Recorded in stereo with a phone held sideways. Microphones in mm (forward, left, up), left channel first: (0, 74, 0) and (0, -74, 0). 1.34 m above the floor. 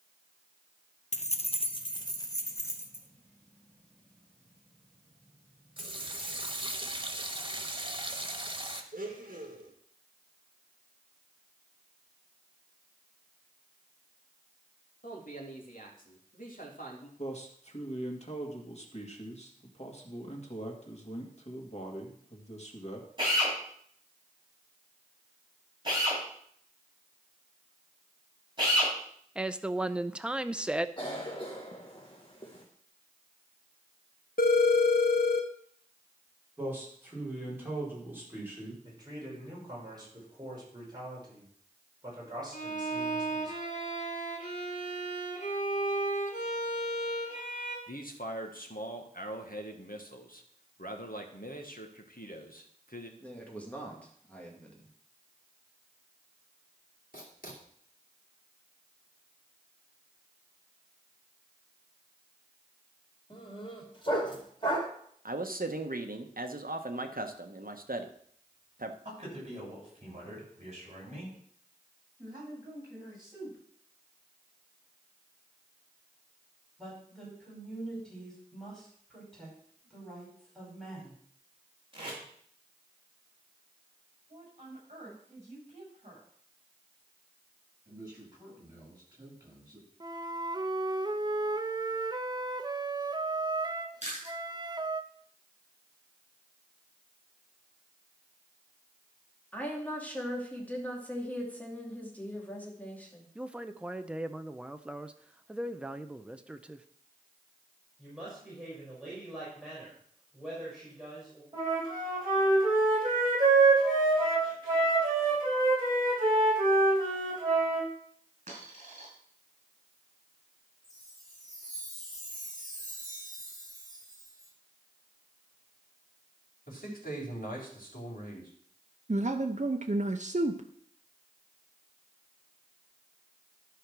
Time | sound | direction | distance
1.1 | keys jangling | 55° left (ahead or behind) | 0.8 m
5.8 | a running tap | 35° right (ahead or behind) | 1.2 m
8.9 | a blender | 65° right (ahead or behind) | 1.9 m
15.0 | a man speaking | 65° left (ahead or behind) | 2.5 m
17.2 | a man speaking | 50° left (ahead or behind) | 2.0 m
23.2 | a drill | 30° right (ahead or behind) | 6.5 m
29.4 | a woman speaking | 5° right (ahead or behind) | 0.5 m
31.0 | a cough | 30° left (ahead or behind) | 1.5 m
34.4 | a phone ringing | 70° left (ahead or behind) | 1.1 m
36.6 | a man speaking | 15° right (ahead or behind) | 5 m
38.8 | a man speaking | 30° right (ahead or behind) | 5.5 m
42.5 | a violin | 60° left (ahead or behind) | 2.5 m
47.9 | a man speaking | 75° left (ahead or behind) | 1.4 m
53.2 | a man speaking | 10° left (ahead or behind) | 2.5 m
57.1 | writing | 75° left (ahead or behind) | 2.5 m
63.3 | a dog barking | 35° left (ahead or behind) | 2.5 m
65.2 | a man speaking | 75° right (ahead or behind) | 1.1 m
69.0 | a man speaking | 45° right (ahead or behind) | 7.5 m
72.2 | a man speaking | 25° right (ahead or behind) | 7 m
76.8 | a woman speaking | centre (ahead or behind) | 5 m
81.9 | tape being pulled | 35° right (ahead or behind) | 3.5 m
84.3 | a woman speaking | 45° right (ahead or behind) | 7 m
87.8 | a man speaking | 25° right (ahead or behind) | 8 m
90.0 | a flute | 30° right (ahead or behind) | 0.6 m
94.0 | chewing | 45° right (ahead or behind) | 7.5 m
99.5 | a woman speaking | 10° left (ahead or behind) | 2.5 m
103.3 | a man speaking | 5° right (ahead or behind) | 0.7 m
108.0 | a woman speaking | 10° right (ahead or behind) | 5.5 m
111.5 | a flute | 30° right (ahead or behind) | 6 m
118.5 | a dropped coin | 50° right (ahead or behind) | 5.5 m
120.8 | a chime | 25° right (ahead or behind) | 5 m
126.7 | a man speaking | 75° left (ahead or behind) | 4 m
129.1 | a man speaking | 55° right (ahead or behind) | 0.7 m